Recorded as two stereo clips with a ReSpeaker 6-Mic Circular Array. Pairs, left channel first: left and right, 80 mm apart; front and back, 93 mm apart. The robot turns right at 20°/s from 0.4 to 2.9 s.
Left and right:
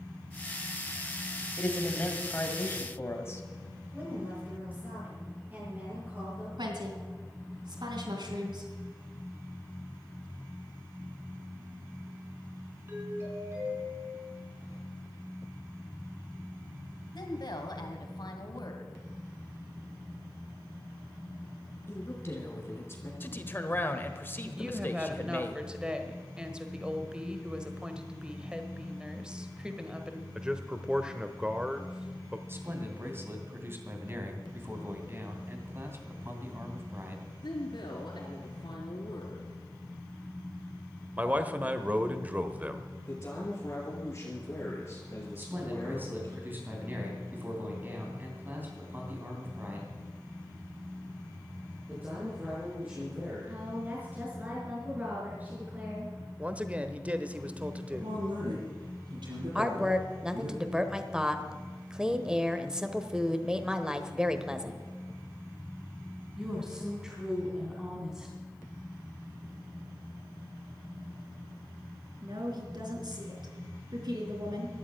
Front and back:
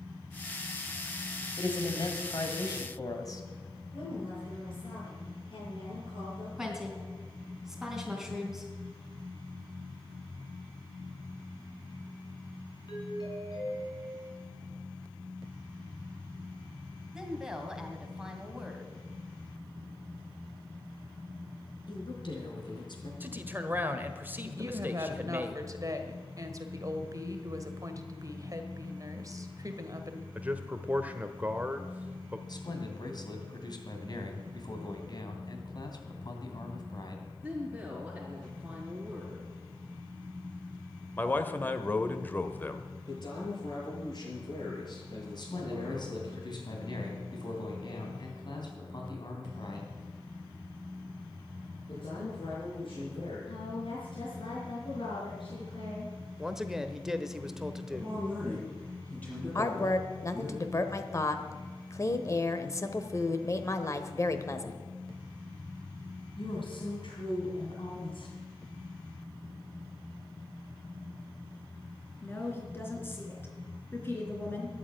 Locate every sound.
1.6 s a man speaking: 15° left, 2.5 m; by 3.5 s 40° left, 2.5 m
3.9 s a woman speaking: 25° right, 8.5 m
6.6 s a woman speaking: 95° right, 3.5 m
12.9 s a doorbell: 35° right, 4.5 m
17.1 s a woman speaking: 100° left, 2.5 m
21.9 s a woman speaking: 35° left, 4 m
23.2 s a man speaking: 130° left, 1.3 m
24.6 s a woman speaking: 160° right, 1.6 m
30.4 s a man speaking: 145° right, 0.8 m
32.5 s a man speaking: 35° right, 2.5 m
37.4 s a woman speaking: 105° left, 4 m
41.2 s a man speaking: 45° right, 1.0 m
43.0 s a man speaking: 35° left, 6.5 m
45.4 s a man speaking: 30° right, 3.5 m
51.9 s a man speaking: 20° right, 5.5 m
53.5 s a woman speaking: 20° right, 6 m
56.4 s a man speaking: 105° right, 1.0 m
57.9 s a woman speaking: 75° right, 7.5 m
59.5 s a woman speaking: 15° right, 1.2 m
66.4 s a woman speaking: 10° right, 3.5 m
72.2 s a woman speaking: 65° right, 4 m